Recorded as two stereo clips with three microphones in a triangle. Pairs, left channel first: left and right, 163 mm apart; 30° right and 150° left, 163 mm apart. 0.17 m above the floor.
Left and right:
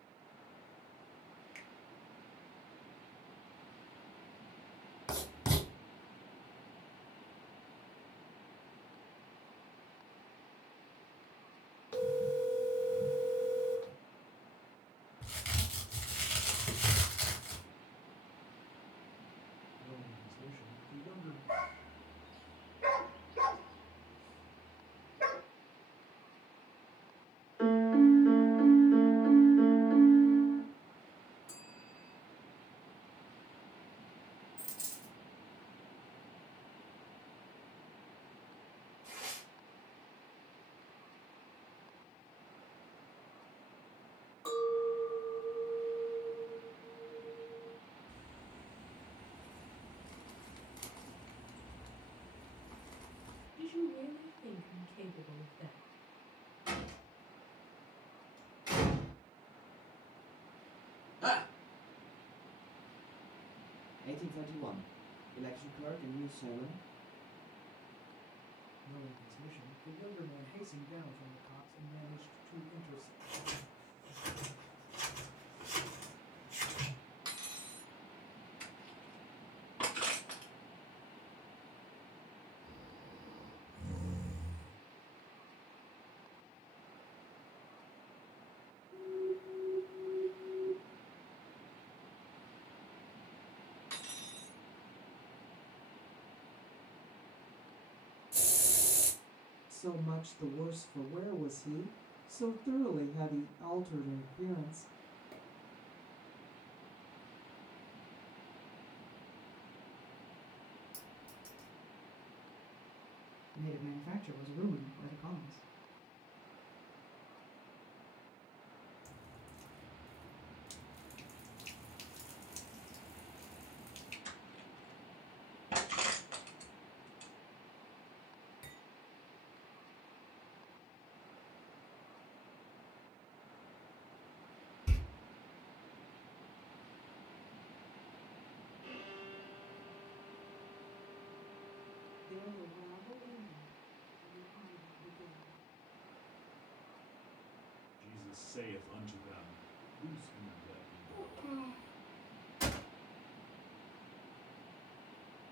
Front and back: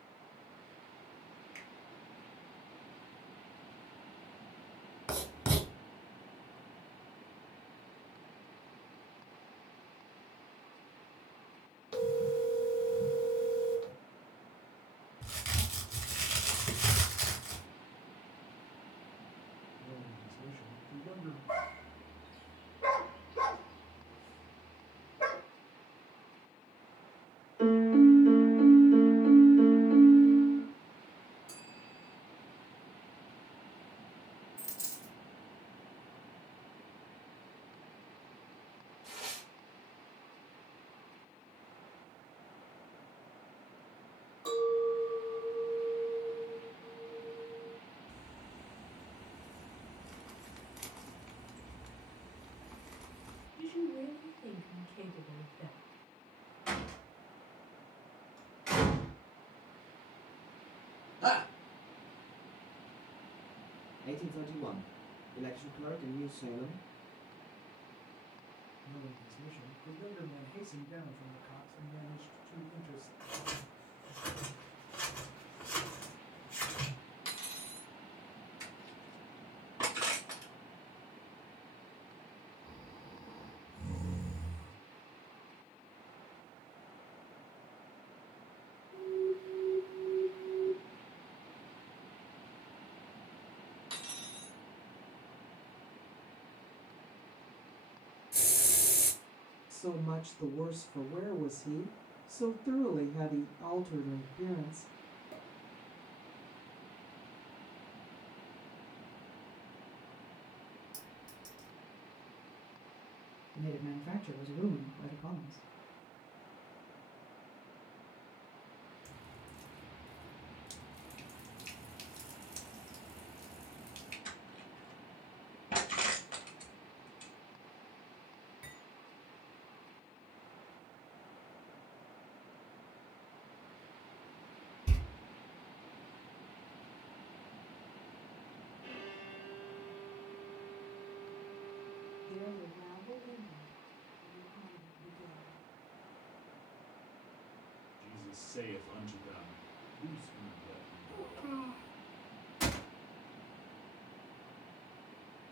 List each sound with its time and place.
1.6 s a finger snap: 170° right, 0.8 m
5.1 s writing: 40° left, 0.8 m
11.9 s a phone ringing: 155° left, 0.8 m
15.2 s a crack: 25° left, 1.0 m
19.8 s a man speaking: 160° right, 1.3 m
21.5 s a dog barking: 85° right, 1.0 m
27.6 s a piano: 175° left, 0.5 m
31.5 s a bell: 145° left, 1.7 m
34.6 s a dropped coin: 100° right, 1.2 m
39.0 s tearing paper: 125° right, 1.2 m
44.5 s a clink: 25° left, 0.9 m
48.1 s crumpling: 65° left, 0.6 m
53.6 s a woman speaking: 100° right, 1.5 m
56.7 s a door slam: 110° right, 1.0 m
61.2 s a shout: 170° left, 1.1 m
64.0 s a man speaking: 60° right, 1.5 m
68.8 s a man speaking: 80° right, 1.4 m
73.2 s scissors: 110° right, 1.3 m
77.2 s cutlery clinking: 45° right, 0.8 m
78.6 s crushing: 160° left, 1.5 m
82.6 s snoring: 95° right, 0.9 m
88.9 s an alarm: 135° left, 1.5 m
93.9 s cutlery clinking: 150° left, 1.0 m
98.3 s a hiss: 35° right, 0.5 m
99.7 s a woman speaking: 65° right, 1.5 m
105.3 s a pop: straight behind, 0.9 m
110.9 s a clink: 160° right, 1.1 m
113.5 s a man speaking: 75° right, 1.8 m
119.0 s dripping: 135° left, 1.0 m
124.2 s crushing: 60° right, 0.8 m
128.6 s cutlery clinking: 75° left, 0.7 m
134.9 s a door slam: 175° left, 1.1 m
138.8 s a violin: 95° right, 2 m
142.2 s a woman speaking: 160° left, 1.2 m
148.0 s a man speaking: 70° right, 1.7 m
151.1 s a child speaking: 100° right, 1.0 m
152.6 s a gunshot: 125° right, 1.7 m